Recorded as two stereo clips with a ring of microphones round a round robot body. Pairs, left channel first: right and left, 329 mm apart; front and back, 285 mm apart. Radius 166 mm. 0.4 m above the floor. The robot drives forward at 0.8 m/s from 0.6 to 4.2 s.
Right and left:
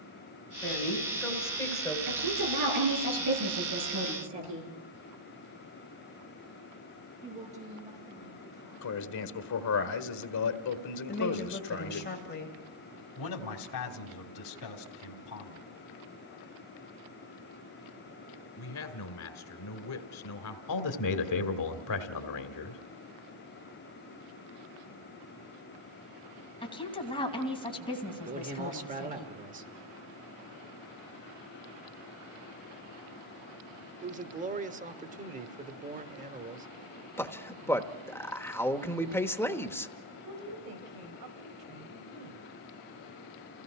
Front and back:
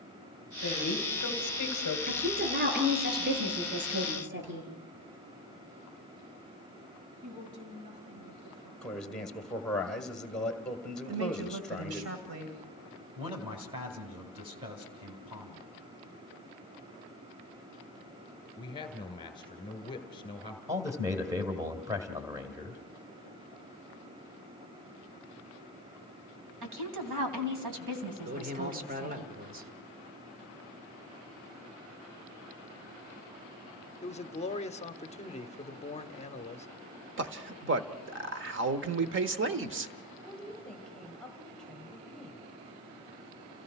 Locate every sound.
0.6 s a woman speaking: 5° right, 3.5 m; by 2.0 s 10° right, 2.5 m
2.1 s a woman speaking: 120° left, 6 m; by 4.7 s 130° left, 7 m
7.2 s a woman speaking: 160° left, 5.5 m
8.8 s a man speaking: 85° right, 1.5 m
11.1 s a woman speaking: 145° right, 2 m
13.2 s a man speaking: 105° right, 1.9 m
18.6 s a man speaking: 70° right, 1.9 m
20.7 s a man speaking: 100° right, 1.7 m
26.6 s a woman speaking: 165° right, 2.5 m
28.2 s a man speaking: 140° left, 1.5 m
34.0 s a man speaking: 45° left, 0.9 m
37.2 s a man speaking: 170° right, 1.0 m
40.2 s a woman speaking: 85° left, 2 m